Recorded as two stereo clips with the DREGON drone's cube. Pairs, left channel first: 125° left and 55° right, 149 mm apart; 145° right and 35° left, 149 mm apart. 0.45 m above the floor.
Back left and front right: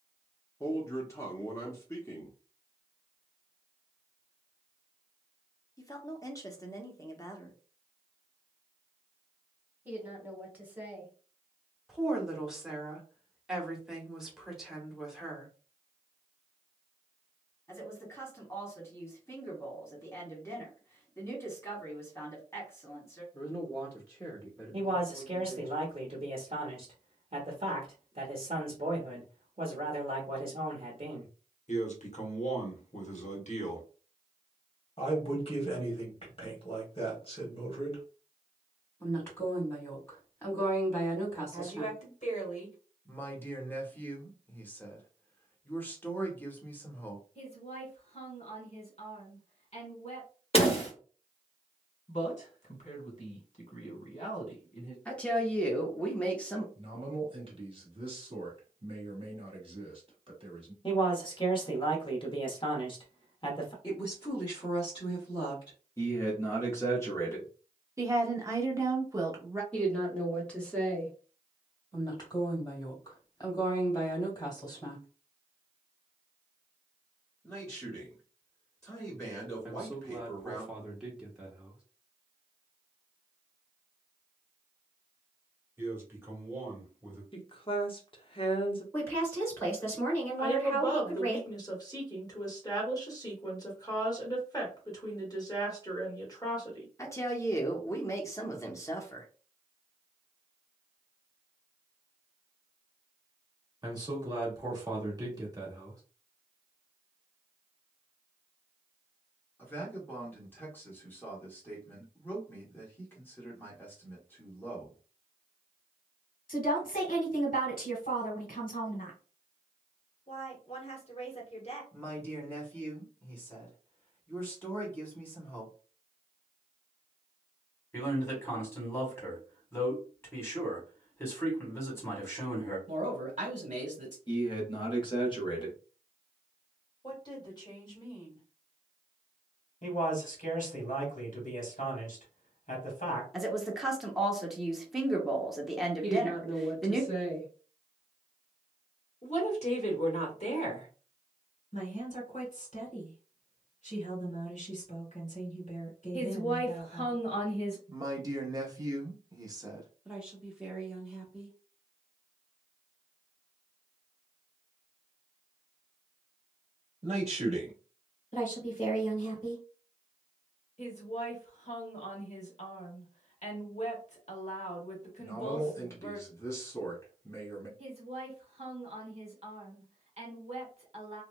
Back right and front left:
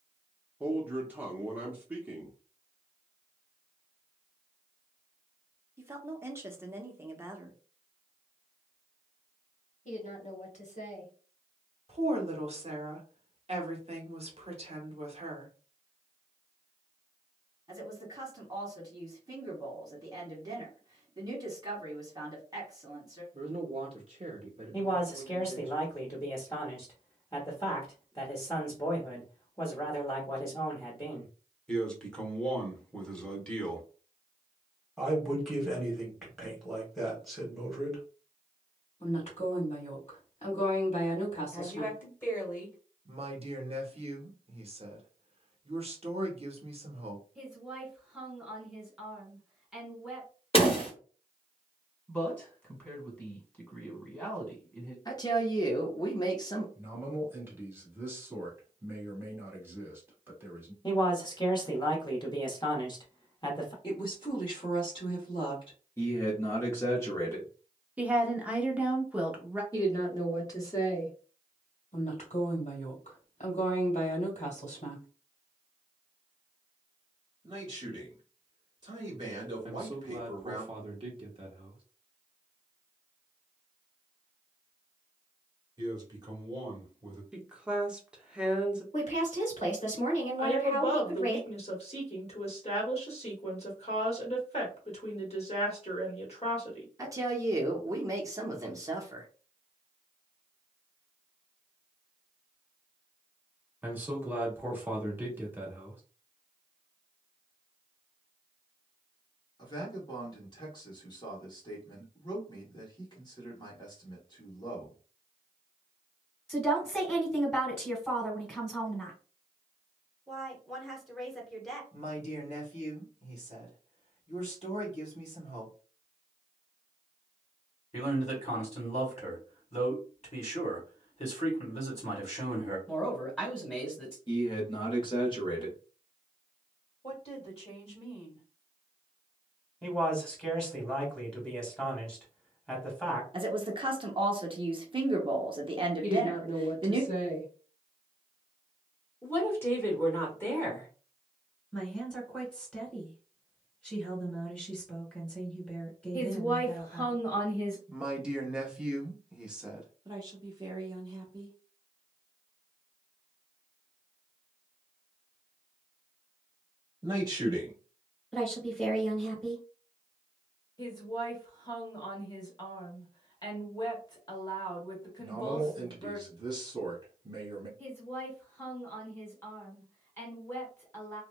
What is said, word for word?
Hold your tongue when I'm speaking. He felt no interest in anything about her. He did not know what to say. Poor little Sarah. Everything was pretend with her. As it was the custom also to use finger bowls at the end of dinner, the new discovery was found of excellent service. There was no want of charity, but he was scarcely likely to be astonished at the fact that his son's boyhood was rather like what his own had been. He has become one with his ideal. I would give anything to paint like that, said Mildred. I'm not going by York. I'm going by a Newcastle. As you acted barely. My dear nephew, he said, your story gives me some hope. His wife hung on his arm and wept. But, compared with the degree of reality, it had... I tell you, we make some... Nominal entities of this sort may or may not exist, but there is... He was scarcely likely to be astonished at the... It was foolish for us to have loved. He had not exaggerated. He had an eiderdown quilt. He did not know what to say. I'm not going by York. I'm going by a Newcastle. Night shooting. Tiny band of I'm white so paper around. Father did get that house. He has become one with a... He clasped hands. We passed his place this morning and wondered how he would rate... I am above the weakness of seeking to establish a sequence of cause and effect between the disaster and the atrocity. I tell you, we make some of them suffer. I'm so glad poor father did get that house. A vagabond in Texas who saw this statement wrote me that he considered my estimate too low. So don't say anything about it to your father when he comes home tonight. Why, one has to raise up your debt. My dear nephew, he said, your story gives me some hope. We learned that Conniston loved her, though, to be sure, his frequent visits might have shown her. Moreover, I was amazed that he had not exaggerated. What did the change mean? He was scarcely likely to be astonished at the fact, as it was the custom also to use finger bowls at the end of he dinner. He did not know what the to new... say. What if David were not there? My hands are quite steady. She held them out as she spoke, and Saint Hubert gave his wife hung on his... My dear nephew, he said. But I shall be very unhappy. Night shooting. But I shall be very unhappy. His wife hung on his arm and wept aloud with the convulsive... Nominal entities of this sort may or may... His wife hung on his arm and wept aloud.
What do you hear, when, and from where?
0.6 s a man speaking: 90° left, 0.8 m
5.8 s a woman speaking: 85° left, 0.7 m
9.8 s a woman speaking: 130° right, 1.2 m
11.9 s a woman speaking: 30° left, 1.1 m
17.7 s a woman speaking: 70° left, 1.5 m
23.3 s a man speaking: 50° left, 0.9 m
24.7 s a man speaking: 90° right, 1.0 m
31.7 s a man speaking: 130° left, 1.1 m
35.0 s a man speaking: 125° left, 1.6 m
39.0 s a woman speaking: 170° right, 1.9 m
41.5 s a woman speaking: 140° left, 1.8 m
43.0 s a man speaking: 50° left, 0.9 m
47.4 s a woman speaking: 120° left, 1.7 m
50.5 s a door slam: 170° left, 1.2 m
52.1 s a man speaking: 135° left, 2 m
55.0 s a woman speaking: 165° right, 0.8 m
56.8 s a man speaking: 35° right, 1.4 m
60.8 s a man speaking: 165° left, 1.1 m
63.8 s a woman speaking: 170° left, 1.4 m
66.0 s a man speaking: 165° left, 1.0 m
68.0 s a woman speaking: 30° right, 0.7 m
69.7 s a woman speaking: 165° right, 1.2 m
71.9 s a woman speaking: 175° right, 1.8 m
77.4 s a man speaking: 45° left, 1.2 m
79.6 s a man speaking: 30° left, 0.8 m
85.8 s a man speaking: 5° left, 1.5 m
87.3 s a woman speaking: 115° left, 0.8 m
88.9 s a woman speaking: 165° right, 1.9 m
90.4 s a woman speaking: straight behind, 1.5 m
97.0 s a woman speaking: 75° left, 0.8 m
103.8 s a man speaking: 30° right, 1.4 m
109.6 s a man speaking: 170° right, 1.5 m
116.5 s a woman speaking: 135° left, 1.8 m
120.3 s a woman speaking: 125° left, 1.3 m
121.9 s a man speaking: 165° right, 1.9 m
127.9 s a man speaking: 170° right, 1.9 m
132.9 s a man speaking: 65° right, 1.5 m
134.3 s a man speaking: 170° left, 1.1 m
137.0 s a woman speaking: straight behind, 1.9 m
139.8 s a man speaking: 130° left, 1.6 m
143.3 s a woman speaking: 30° left, 0.8 m
146.0 s a woman speaking: 160° right, 1.7 m
149.2 s a woman speaking: 145° left, 1.6 m
151.7 s a woman speaking: 130° left, 2 m
156.1 s a woman speaking: 155° left, 1.8 m
157.9 s a man speaking: 40° right, 0.8 m
160.1 s a woman speaking: 25° left, 0.9 m
167.0 s a man speaking: 25° right, 1.1 m
168.3 s a woman speaking: 130° left, 2 m
170.8 s a woman speaking: 155° left, 1.3 m
175.2 s a man speaking: 65° left, 1.3 m
177.8 s a woman speaking: 75° right, 1.5 m